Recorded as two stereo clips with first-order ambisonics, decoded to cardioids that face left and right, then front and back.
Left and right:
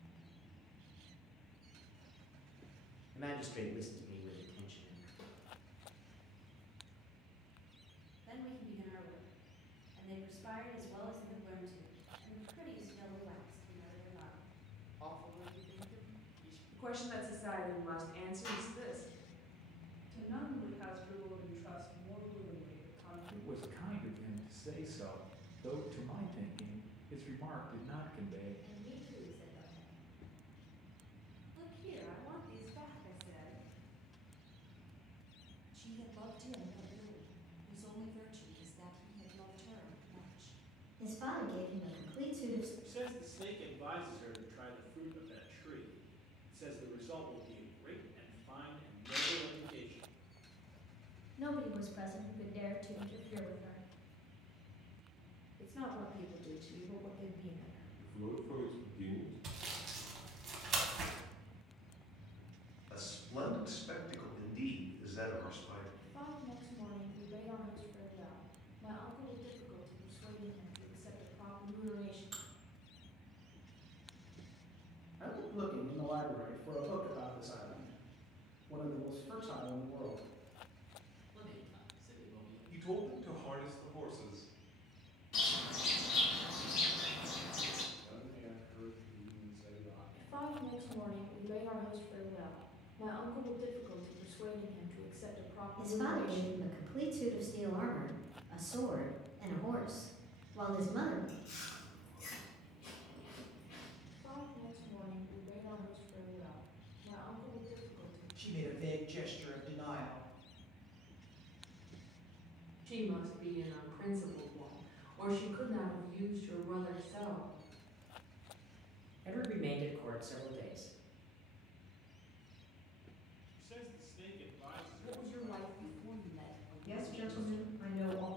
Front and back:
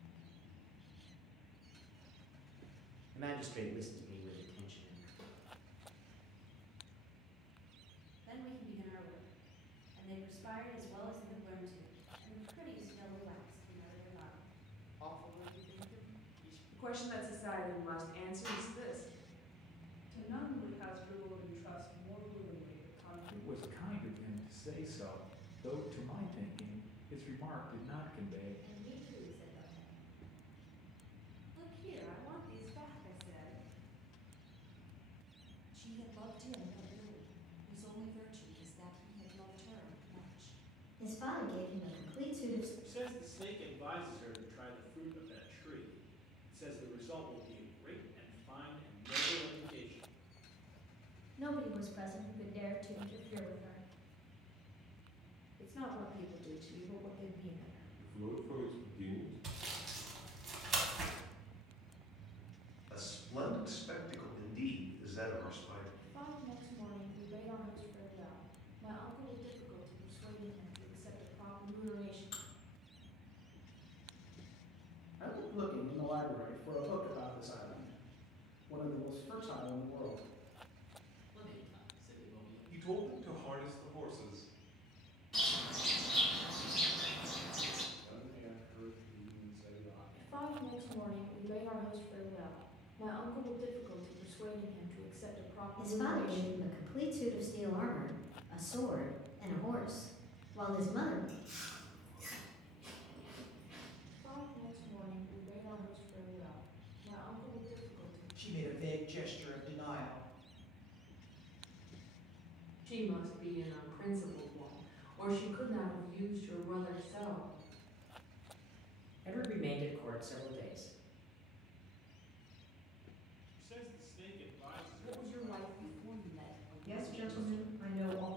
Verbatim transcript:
The magistrate listened to me with attention. Then we can begin our work. And they perspired as well as they could learn to, and the prettiest yellow wax came out of their body. Awful work, you think? The question that society must answer is this. To none would Hasdrubal entrust more willingly the conflict. It was kind of him to say so, though to my thinking, his remark did not convey. And me too, said D'Artagnan. Look here, I want these back, I said. She had loved him but little. His only virtue is that he had loved her much. His father gave him a complete suit of... He says the snake advises her to try the fruit of that tree. It says the result will be a great and fine and noble reputation. Nobody was present who could dare to interfere with her. It's not what people do to you, but what they mean by her. The flow for its beginnings. A splendid spectacle indeed is that of our spider. Five next morning, we laid our host for a job. My uncle with difficulty persuaded him to accept a proper remuneration. I've been looking in the library for a book about this island, one of the most fertile in the world. Plenty of time, said Immobile. He told them to harness the horses. Five next morning, we laid our host farewell. My uncle with difficulty persuaded him to accept a proper His father gave him a complete suit of steel armor, a sword, and a horse, while his mother... Five next morning, we laid our host farewell. My uncle with difficulty... She made a vague gesture of denial. She must be an unprincipled one, or she could not have used her brother so. Edward remained at court several days. Says the snake advises. What was your wife before you met? Yes, gentlemen, I know all.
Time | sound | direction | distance
3.1 | a man speaking | 165° left | 0.8 m
5.2 | a snare drum | 70° left | 1.7 m
8.3 | a woman speaking | 160° right | 0.8 m
15.0 | a man speaking | 5° left | 0.6 m
16.7 | a woman speaking | 15° left | 0.8 m
18.4 | a gunshot | 90° left | 1.9 m
20.1 | a woman speaking | 5° left | 1.1 m
23.3 | a man speaking | 25° right | 0.5 m
28.6 | a woman speaking | straight behind | 0.8 m
31.6 | a woman speaking | 135° right | 1.2 m
35.7 | a woman speaking | 100° right | 0.5 m
41.0 | a woman speaking | 60° right | 1.7 m
42.8 | a man speaking | 75° right | 1.2 m
49.0 | a rattle | 160° left | 0.5 m
51.4 | a woman speaking | 70° left | 0.7 m
55.6 | a woman speaking | 5° left | 0.6 m
58.0 | a man speaking | 60° left | 0.9 m
59.4 | sawing | 125° right | 0.7 m
62.9 | a man speaking | 60° left | 1.7 m
66.0 | a woman speaking | 135° left | 0.5 m
72.3 | dishes clattering | 20° right | 0.5 m
75.2 | a man speaking | 10° right | 0.7 m
81.3 | a man speaking | 10° right | 1.2 m
82.7 | a man speaking | 175° right | 0.7 m
85.3 | a bird | 85° left | 1.2 m
87.9 | a man speaking | 140° right | 0.8 m
90.1 | a woman speaking | 70° left | 1.8 m
95.8 | a woman speaking | 45° right | 0.8 m
101.3 | chewing | 85° left | 1.4 m
104.1 | a woman speaking | 105° left | 1.9 m
108.3 | a man speaking | 30° right | 1.0 m
112.9 | a woman speaking | 50° right | 1.4 m
119.2 | a man speaking | 75° right | 0.9 m
123.6 | a man speaking | 65° left | 1.0 m
125.0 | a woman speaking | 75° left | 0.8 m
126.8 | a woman speaking | 85° left | 1.9 m